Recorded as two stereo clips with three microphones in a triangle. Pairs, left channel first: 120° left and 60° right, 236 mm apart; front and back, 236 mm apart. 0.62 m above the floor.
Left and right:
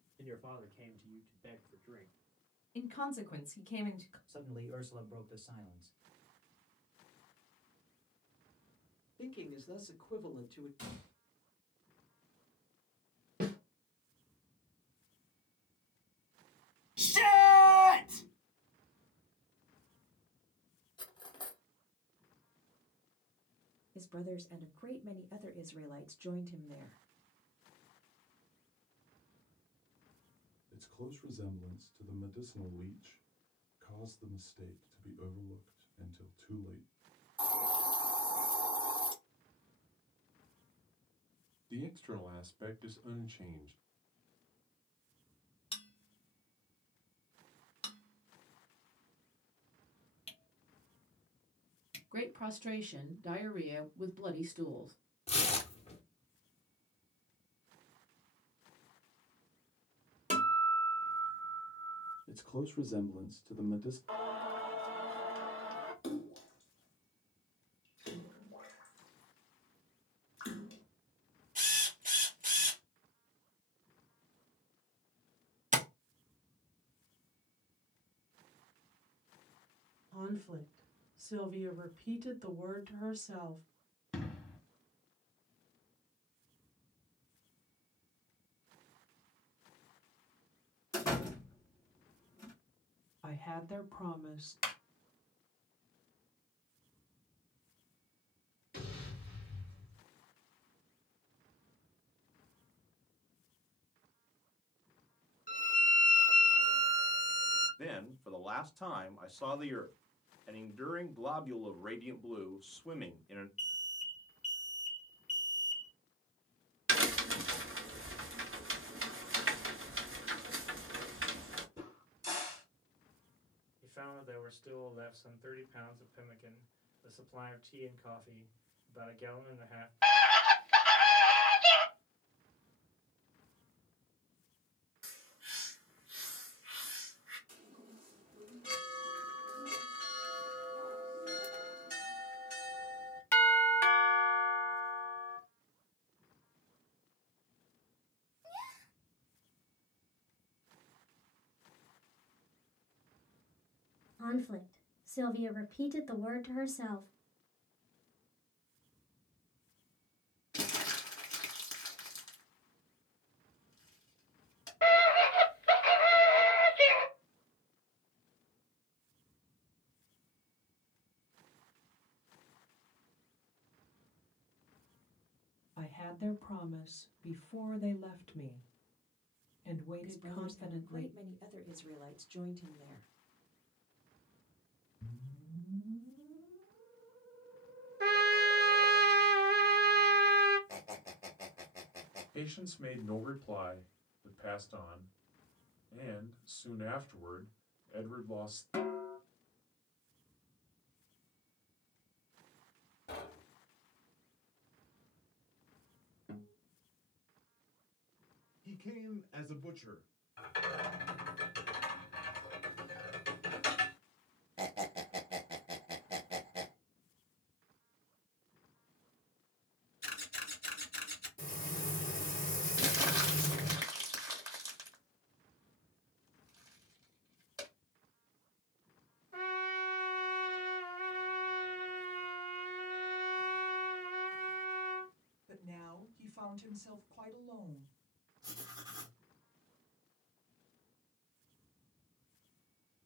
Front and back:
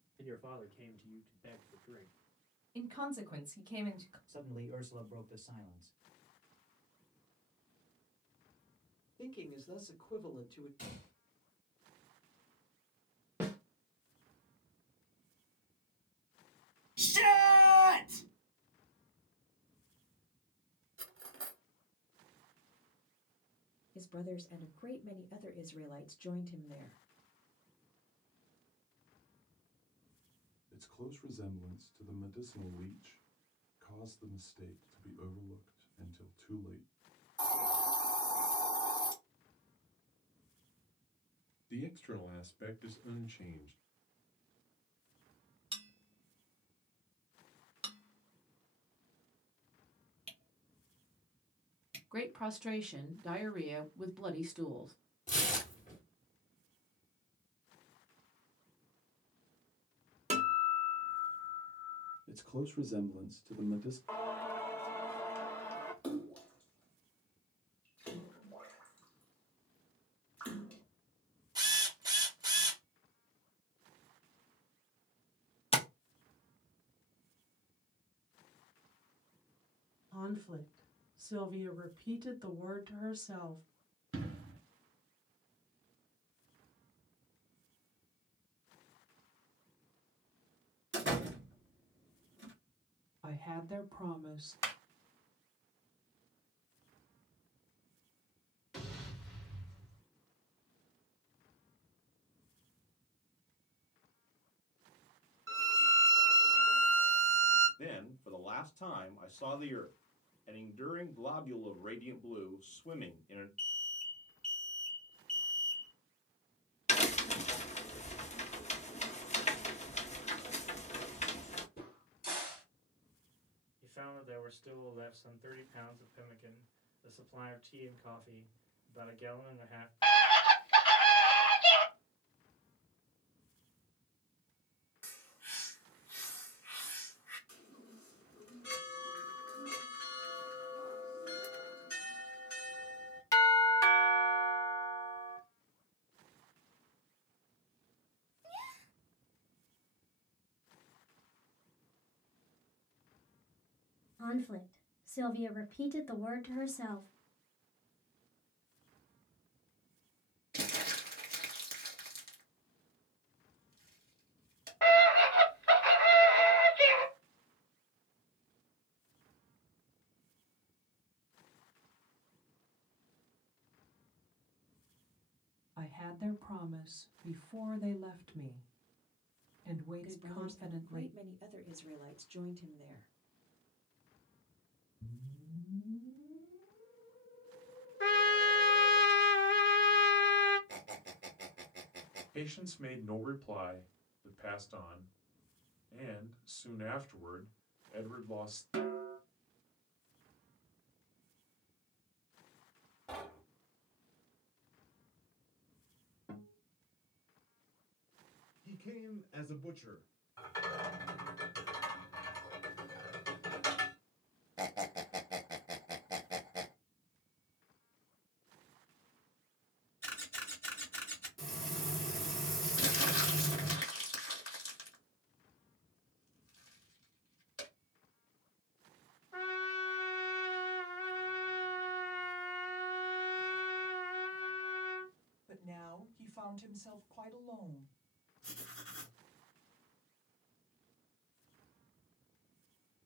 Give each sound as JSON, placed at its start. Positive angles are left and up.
{"t": 0.2, "sound": "a man speaking", "azimuth_deg": -95, "distance_m": 1.5}
{"t": 2.8, "sound": "a woman speaking", "azimuth_deg": 125, "distance_m": 0.8}
{"t": 4.3, "sound": "a man speaking", "azimuth_deg": -125, "distance_m": 1.1}
{"t": 9.2, "sound": "a man speaking", "azimuth_deg": 60, "distance_m": 0.9}
{"t": 10.8, "sound": "a gunshot", "azimuth_deg": -30, "distance_m": 1.5}
{"t": 13.4, "sound": "a snare drum", "azimuth_deg": -100, "distance_m": 0.9}
{"t": 17.0, "sound": "a shout", "azimuth_deg": -145, "distance_m": 1.5}
{"t": 21.0, "sound": "cutlery clinking", "azimuth_deg": -175, "distance_m": 0.5}
{"t": 23.9, "sound": "a woman speaking", "azimuth_deg": 15, "distance_m": 0.8}
{"t": 30.7, "sound": "a man speaking", "azimuth_deg": -85, "distance_m": 1.8}
{"t": 37.4, "sound": "a hiss", "azimuth_deg": -35, "distance_m": 0.8}
{"t": 41.7, "sound": "a man speaking", "azimuth_deg": 5, "distance_m": 0.8}
{"t": 45.7, "sound": "a bell", "azimuth_deg": 155, "distance_m": 0.8}
{"t": 52.1, "sound": "a woman speaking", "azimuth_deg": -95, "distance_m": 0.7}
{"t": 55.3, "sound": "tearing paper", "azimuth_deg": 55, "distance_m": 0.7}
{"t": 60.3, "sound": "a guitar", "azimuth_deg": -115, "distance_m": 0.6}
{"t": 62.3, "sound": "a man speaking", "azimuth_deg": 170, "distance_m": 1.3}
{"t": 64.1, "sound": "singing", "azimuth_deg": -80, "distance_m": 0.6}
{"t": 66.0, "sound": "a splash", "azimuth_deg": 85, "distance_m": 0.7}
{"t": 71.5, "sound": "a drill", "azimuth_deg": -105, "distance_m": 0.7}
{"t": 75.7, "sound": "tapping", "azimuth_deg": -45, "distance_m": 0.5}
{"t": 80.1, "sound": "a woman speaking", "azimuth_deg": -110, "distance_m": 1.5}
{"t": 84.1, "sound": "an explosion", "azimuth_deg": -155, "distance_m": 1.0}
{"t": 90.9, "sound": "a door slam", "azimuth_deg": -165, "distance_m": 1.0}
{"t": 93.2, "sound": "a woman speaking", "azimuth_deg": -165, "distance_m": 0.8}
{"t": 94.6, "sound": "a clap", "azimuth_deg": 75, "distance_m": 1.1}
{"t": 98.7, "sound": "an explosion", "azimuth_deg": -90, "distance_m": 1.7}
{"t": 105.5, "sound": "a violin", "azimuth_deg": 170, "distance_m": 0.6}
{"t": 107.8, "sound": "a man speaking", "azimuth_deg": 30, "distance_m": 0.6}
{"t": 113.6, "sound": "an alarm", "azimuth_deg": 150, "distance_m": 0.7}
{"t": 116.9, "sound": "a crack", "azimuth_deg": -60, "distance_m": 0.6}
{"t": 121.8, "sound": "a crack", "azimuth_deg": 5, "distance_m": 1.4}
{"t": 123.8, "sound": "a man speaking", "azimuth_deg": -125, "distance_m": 1.4}
{"t": 130.0, "sound": "a scream", "azimuth_deg": 35, "distance_m": 1.0}
{"t": 135.0, "sound": "a bird", "azimuth_deg": -80, "distance_m": 0.7}
{"t": 137.5, "sound": "a chime", "azimuth_deg": -5, "distance_m": 1.0}
{"t": 143.3, "sound": "a doorbell", "azimuth_deg": 55, "distance_m": 0.9}
{"t": 148.4, "sound": "a gasp", "azimuth_deg": -125, "distance_m": 0.5}
{"t": 154.2, "sound": "a woman speaking", "azimuth_deg": 60, "distance_m": 0.7}
{"t": 160.5, "sound": "crumpling", "azimuth_deg": -175, "distance_m": 1.1}
{"t": 164.8, "sound": "a scream", "azimuth_deg": -80, "distance_m": 1.7}
{"t": 175.8, "sound": "a woman speaking", "azimuth_deg": 135, "distance_m": 1.0}
{"t": 180.1, "sound": "a woman speaking", "azimuth_deg": -120, "distance_m": 1.0}
{"t": 185.0, "sound": "a whoosh", "azimuth_deg": 35, "distance_m": 1.0}
{"t": 188.0, "sound": "a trumpet", "azimuth_deg": -25, "distance_m": 0.5}
{"t": 190.7, "sound": "a squeak", "azimuth_deg": -135, "distance_m": 0.9}
{"t": 192.3, "sound": "a man speaking", "azimuth_deg": 80, "distance_m": 1.1}
{"t": 198.7, "sound": "a snare drum", "azimuth_deg": -160, "distance_m": 0.6}
{"t": 203.1, "sound": "knocking", "azimuth_deg": 85, "distance_m": 0.9}
{"t": 206.3, "sound": "a guitar", "azimuth_deg": -70, "distance_m": 1.6}
{"t": 208.6, "sound": "a man speaking", "azimuth_deg": -35, "distance_m": 1.4}
{"t": 210.4, "sound": "a rattle", "azimuth_deg": 75, "distance_m": 0.9}
{"t": 214.6, "sound": "a squeak", "azimuth_deg": -110, "distance_m": 0.5}
{"t": 220.0, "sound": "a camera shutter", "azimuth_deg": 80, "distance_m": 1.0}
{"t": 221.4, "sound": "frying", "azimuth_deg": -90, "distance_m": 1.6}
{"t": 222.8, "sound": "crumpling", "azimuth_deg": 15, "distance_m": 1.0}
{"t": 229.3, "sound": "a trumpet", "azimuth_deg": -105, "distance_m": 1.4}
{"t": 235.5, "sound": "a woman speaking", "azimuth_deg": -80, "distance_m": 1.5}
{"t": 238.4, "sound": "writing", "azimuth_deg": 15, "distance_m": 0.8}